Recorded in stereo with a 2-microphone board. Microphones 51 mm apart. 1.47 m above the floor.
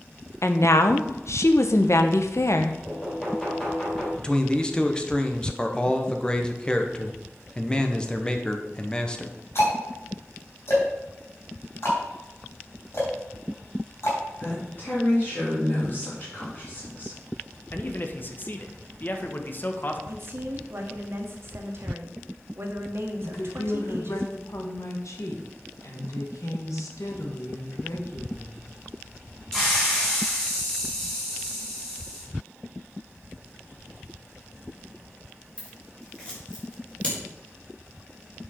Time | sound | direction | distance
0.4 | a woman speaking | 65° left (ahead or behind) | 0.7 m
2.9 | knocking | 20° left (ahead or behind) | 4 m
4.2 | a man speaking | 15° left (ahead or behind) | 0.8 m
9.6 | ticking | 55° left (ahead or behind) | 3.5 m
14.4 | a woman speaking | 45° left (ahead or behind) | 3.5 m
17.7 | a man speaking | 40° left (ahead or behind) | 0.9 m
20.1 | a woman speaking | 55° right (ahead or behind) | 1.3 m
23.2 | a woman speaking | 80° left | 1.3 m
29.5 | a hiss | 10° left (ahead or behind) | 3 m
35.6 | scissors | 20° left (ahead or behind) | 3.5 m